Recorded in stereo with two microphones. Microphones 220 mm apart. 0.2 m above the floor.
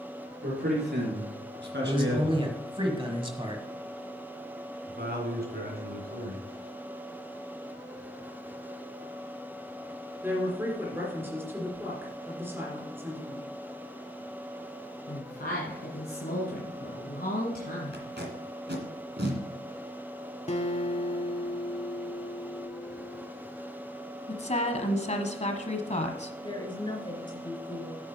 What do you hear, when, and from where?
0.4 s a man speaking: 50° right (ahead or behind), 4.5 m; by 2.4 s 55° right (ahead or behind), 2.5 m
1.8 s a man speaking: 25° right (ahead or behind), 1.5 m
4.9 s a man speaking: 50° right (ahead or behind), 2.5 m
10.2 s a woman speaking: 10° right (ahead or behind), 3 m
15.1 s a woman speaking: 45° left (ahead or behind), 2.0 m
17.9 s tape being pulled: 55° right (ahead or behind), 1.9 m
20.5 s a guitar: 30° left (ahead or behind), 0.6 m
24.3 s a woman speaking: 35° left (ahead or behind), 1.2 m
26.4 s a woman speaking: 20° left (ahead or behind), 3 m